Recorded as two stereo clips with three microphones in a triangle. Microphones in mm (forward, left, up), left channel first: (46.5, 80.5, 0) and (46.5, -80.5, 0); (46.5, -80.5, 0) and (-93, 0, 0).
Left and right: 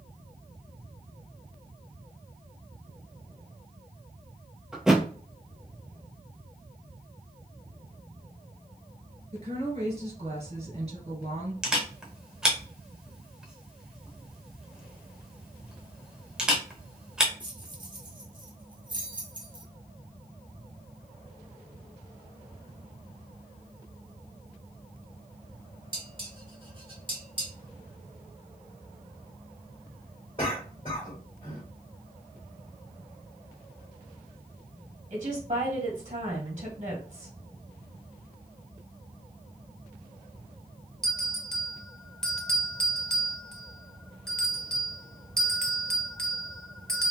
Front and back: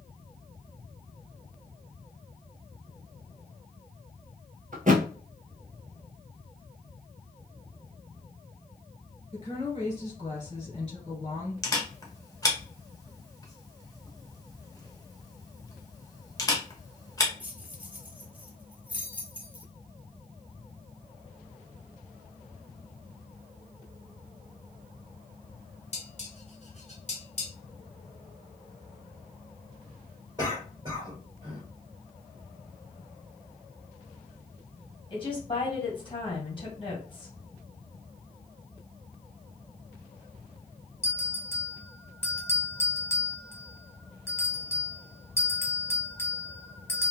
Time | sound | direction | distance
4.7 | a thud | 175° right | 0.8 m
9.3 | a woman speaking | 65° right | 1.8 m
11.6 | a camera shutter | 10° right | 0.9 m
17.4 | keys jangling | 135° right | 0.6 m
25.9 | dishes clattering | 45° right | 0.9 m
30.4 | a cough | 110° left | 1.5 m
35.1 | a woman speaking | 75° right | 1.6 m
41.0 | a bell | 10° left | 0.7 m